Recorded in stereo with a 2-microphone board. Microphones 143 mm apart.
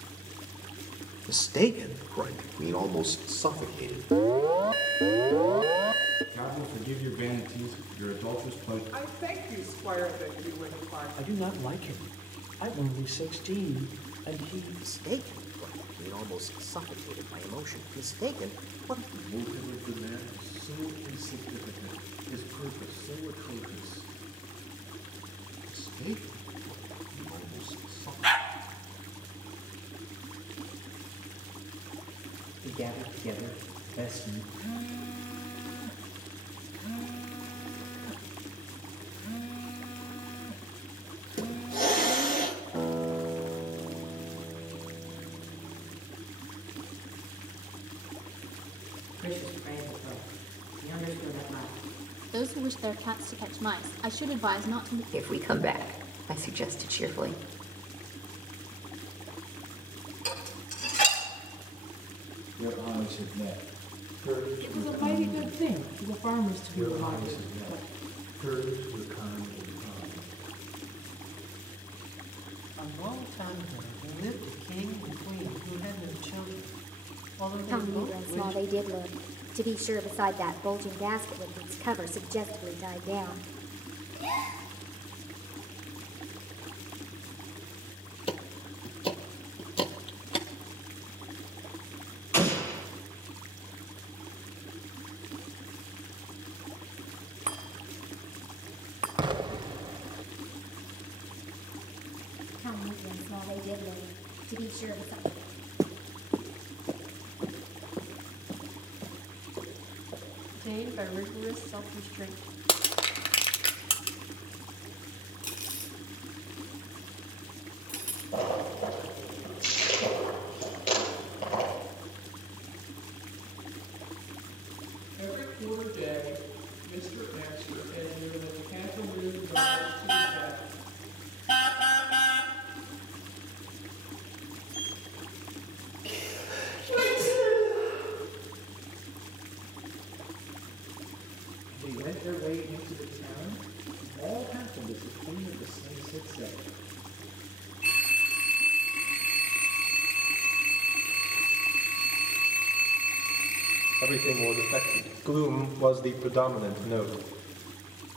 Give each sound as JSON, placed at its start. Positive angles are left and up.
{"t": 1.3, "sound": "a man speaking", "side_deg": 30, "distance_m": 1.0}
{"t": 4.1, "sound": "an alarm", "side_deg": -35, "distance_m": 0.6}
{"t": 6.3, "sound": "a man speaking", "side_deg": 60, "distance_m": 4.5}
{"t": 8.9, "sound": "a woman speaking", "side_deg": 25, "distance_m": 5.5}
{"t": 11.2, "sound": "a man speaking", "side_deg": 50, "distance_m": 1.5}
{"t": 14.8, "sound": "a man speaking", "side_deg": -25, "distance_m": 0.8}
{"t": 19.1, "sound": "a man speaking", "side_deg": 25, "distance_m": 4.0}
{"t": 25.7, "sound": "a man speaking", "side_deg": 35, "distance_m": 1.9}
{"t": 28.2, "sound": "a dog barking", "side_deg": 0, "distance_m": 2.0}
{"t": 32.6, "sound": "a man speaking", "side_deg": 55, "distance_m": 2.0}
{"t": 34.5, "sound": "a phone buzzing", "side_deg": 40, "distance_m": 1.4}
{"t": 41.4, "sound": "a hiss", "side_deg": 85, "distance_m": 1.3}
{"t": 42.7, "sound": "a guitar", "side_deg": 40, "distance_m": 4.5}
{"t": 49.2, "sound": "a man speaking", "side_deg": 65, "distance_m": 4.5}
{"t": 52.3, "sound": "a woman speaking", "side_deg": -30, "distance_m": 0.8}
{"t": 55.1, "sound": "a woman speaking", "side_deg": -15, "distance_m": 1.5}
{"t": 60.2, "sound": "dishes clattering", "side_deg": 65, "distance_m": 3.0}
{"t": 62.6, "sound": "a man speaking", "side_deg": 50, "distance_m": 8.5}
{"t": 64.6, "sound": "a woman speaking", "side_deg": 50, "distance_m": 3.0}
{"t": 66.8, "sound": "a man speaking", "side_deg": 15, "distance_m": 5.5}
{"t": 72.8, "sound": "a woman speaking", "side_deg": 55, "distance_m": 2.0}
{"t": 77.7, "sound": "a woman speaking", "side_deg": -15, "distance_m": 1.0}
{"t": 84.1, "sound": "a gasp", "side_deg": 60, "distance_m": 4.5}
{"t": 88.3, "sound": "ticking", "side_deg": 40, "distance_m": 0.9}
{"t": 92.3, "sound": "an explosion", "side_deg": 15, "distance_m": 2.0}
{"t": 97.5, "sound": "a chime", "side_deg": -55, "distance_m": 1.4}
{"t": 99.2, "sound": "an explosion", "side_deg": -35, "distance_m": 0.7}
{"t": 102.6, "sound": "a woman speaking", "side_deg": 65, "distance_m": 3.0}
{"t": 105.2, "sound": "footsteps", "side_deg": -65, "distance_m": 0.8}
{"t": 110.5, "sound": "a woman speaking", "side_deg": -20, "distance_m": 2.0}
{"t": 112.7, "sound": "crushing", "side_deg": 40, "distance_m": 0.8}
{"t": 115.4, "sound": "cutlery clinking", "side_deg": 65, "distance_m": 2.5}
{"t": 118.3, "sound": "a splash", "side_deg": 75, "distance_m": 6.0}
{"t": 125.2, "sound": "a woman speaking", "side_deg": 70, "distance_m": 7.0}
{"t": 129.6, "sound": "a car horn", "side_deg": 65, "distance_m": 3.5}
{"t": 134.7, "sound": "a sliding door", "side_deg": 30, "distance_m": 1.9}
{"t": 136.0, "sound": "a sneeze", "side_deg": 80, "distance_m": 8.0}
{"t": 141.7, "sound": "a man speaking", "side_deg": 30, "distance_m": 4.5}
{"t": 147.8, "sound": "a phone ringing", "side_deg": 60, "distance_m": 1.0}
{"t": 154.0, "sound": "a man speaking", "side_deg": 40, "distance_m": 2.0}